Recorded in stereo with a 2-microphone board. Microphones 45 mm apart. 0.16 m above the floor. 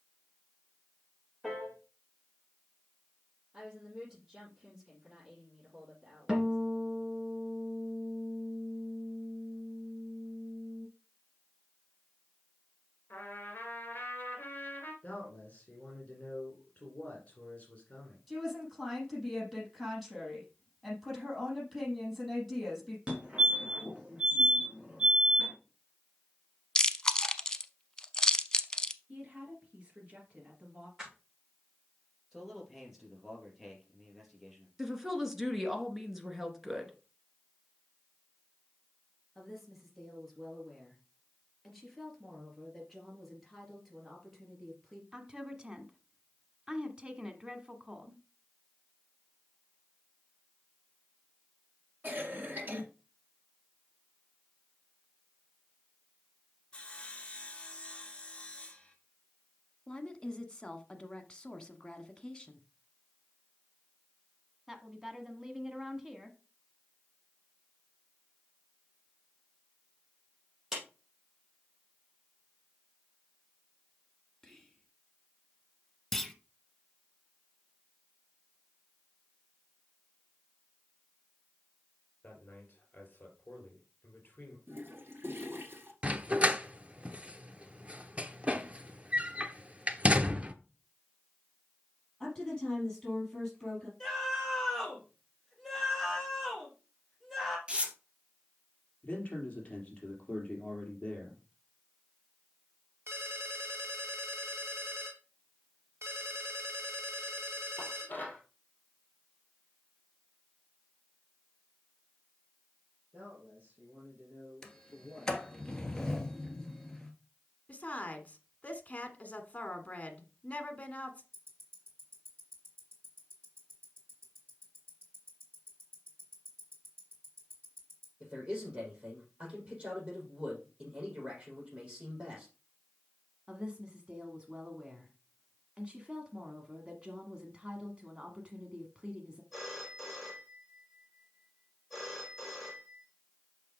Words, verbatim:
I was in the mood to jump Coonskin for not aiding me to hold up the Outlaws. Doubtless, he wanted to know to what Taurus was coming. She was inclined to be a bit contrary, and put her own opinions and ideas before... He had had a piece rejected at the Vox. So little pains do the vulgar take in the investigation. To fulfill this duty, all means were held good. Of this Missus Dale was well aware, and she felt, moreover, that John was entitled to an opportunity of plea. October tenth. I have taken a dreadful cold. Climate is itself a direct source of gratification. That will be better than leaving it around here. That night I slept poorly, in between... Up to the time the storm first broke up... No! No! No! He then turned his attention to the clergy already there. Doubtless, he wanted to know to what. Besides, this cat is a thoroughbred. Never been out... If there isn't anything, I can pitch out a bit of wood in any direction which may seem best. Of this Missus Dale was well aware, and she felt, moreover, that John was entitled to an opportunity of pleading his...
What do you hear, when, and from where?
1.4 s a piano: centre (ahead or behind), 3.5 m
3.5 s a woman speaking: 10° right (ahead or behind), 5.5 m
6.3 s a guitar: 20° right (ahead or behind), 2 m
13.1 s a trumpet: 45° left (ahead or behind), 1.9 m
15.0 s a man speaking: 30° left (ahead or behind), 2.5 m
18.3 s a woman speaking: centre (ahead or behind), 5.5 m
23.1 s a fire alarm: 25° right (ahead or behind), 3 m
26.8 s chewing: 15° left (ahead or behind), 0.6 m
29.1 s a woman speaking: 30° right (ahead or behind), 3 m
31.0 s crushing: 10° right (ahead or behind), 5.5 m
32.3 s a man speaking: 5° right (ahead or behind), 3.5 m
34.8 s a woman speaking: 10° right (ahead or behind), 1.8 m
39.4 s a woman speaking: centre (ahead or behind), 3.5 m
45.1 s a woman speaking: 20° right (ahead or behind), 1.2 m
52.0 s a cough: 45° right (ahead or behind), 2 m
56.7 s sawing: 25° left (ahead or behind), 1.3 m
59.9 s a woman speaking: 15° left (ahead or behind), 1.1 m
64.7 s a woman speaking: 15° right (ahead or behind), 1.3 m
70.7 s a clap: 10° right (ahead or behind), 4.5 m
74.4 s whispering: 10° left (ahead or behind), 1.7 m
76.1 s a clunk: 5° left (ahead or behind), 0.9 m
82.2 s a man speaking: 40° left (ahead or behind), 3.5 m
84.7 s a toilet flushing: 65° right (ahead or behind), 1.4 m
86.0 s a dog barking: 30° right (ahead or behind), 0.7 m
92.2 s a woman speaking: 15° left (ahead or behind), 4.5 m
94.0 s a scream: 5° left (ahead or behind), 4.5 m
97.7 s tearing paper: 25° right (ahead or behind), 1.5 m
99.0 s a man speaking: 30° left (ahead or behind), 3.5 m
103.1 s a ringtone: 70° right (ahead or behind), 1.5 m
107.8 s dishes clattering: 40° left (ahead or behind), 3 m
113.1 s a man speaking: 30° right (ahead or behind), 3.5 m
114.6 s a sliding door: 15° left (ahead or behind), 1.3 m
117.7 s a woman speaking: 30° left (ahead or behind), 1.3 m
121.3 s ticking: 55° right (ahead or behind), 2.5 m
128.2 s a man speaking: 20° right (ahead or behind), 5 m
133.5 s a woman speaking: 25° right (ahead or behind), 1.2 m
139.5 s a phone ringing: centre (ahead or behind), 5.5 m